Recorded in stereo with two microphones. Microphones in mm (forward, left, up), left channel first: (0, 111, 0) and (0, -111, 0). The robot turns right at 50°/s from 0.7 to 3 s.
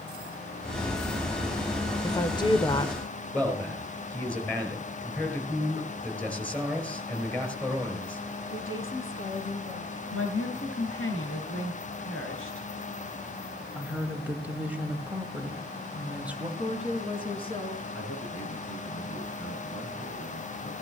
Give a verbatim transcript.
If I do that... Well then, he is abandoned, compared to whom the Decisaurus and the Gasparones. The Jason scars and death. My beautiful companion at length perished. I heard of the division of property. And that's what Borgia was herself. I hope it didn't.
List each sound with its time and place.
2.0 s a woman speaking: 15° left (ahead or behind), 0.9 m; by 3.0 s 20° left (ahead or behind), 0.9 m
3.3 s a man speaking: 5° left (ahead or behind), 5.5 m
8.5 s a woman speaking: 70° left (ahead or behind), 3.5 m
10.1 s a woman speaking: 70° left (ahead or behind), 5 m
13.8 s a woman speaking: 5° right (ahead or behind), 2 m
16.6 s a woman speaking: 25° left (ahead or behind), 4 m
17.9 s a man speaking: 75° left (ahead or behind), 6.5 m